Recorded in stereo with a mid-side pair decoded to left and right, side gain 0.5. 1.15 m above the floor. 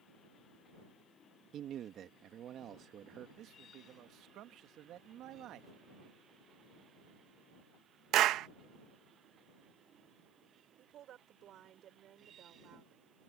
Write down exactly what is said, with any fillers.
He knew that everyone else who had heard... This will be the most scrumptious event in my life. He pulled up the blind and rang the bell loudly.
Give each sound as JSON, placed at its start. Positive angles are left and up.
{"t": 1.5, "sound": "a man speaking", "azimuth_deg": -60}
{"t": 3.4, "sound": "a man speaking", "azimuth_deg": -70}
{"t": 8.1, "sound": "a clap", "azimuth_deg": -70}
{"t": 10.8, "sound": "a woman speaking", "azimuth_deg": -60}